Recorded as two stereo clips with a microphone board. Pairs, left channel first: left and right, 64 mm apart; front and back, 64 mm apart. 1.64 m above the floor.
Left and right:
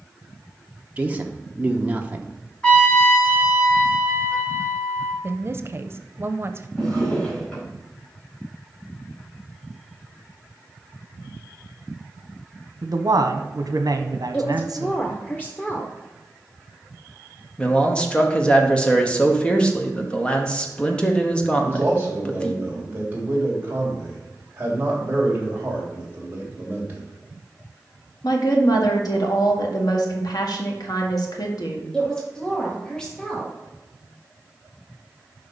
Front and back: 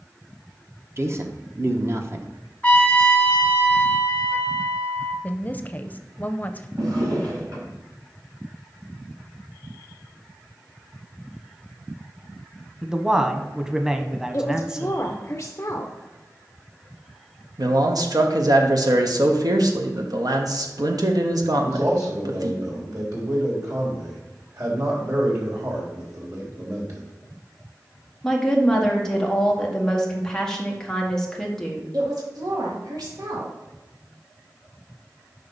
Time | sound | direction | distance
1.0 | a man speaking | 150° right | 0.8 m
2.6 | a trumpet | 40° left | 1.0 m
5.2 | a woman speaking | 55° right | 0.6 m
6.8 | a drawer | 165° left | 4 m
12.8 | a man speaking | 100° right | 0.9 m
14.3 | a woman speaking | 30° left | 0.8 m
17.6 | a man speaking | 165° left | 1.1 m
21.5 | a man speaking | 150° right | 3.5 m
28.2 | a woman speaking | 80° left | 1.6 m
31.9 | a woman speaking | 170° left | 1.7 m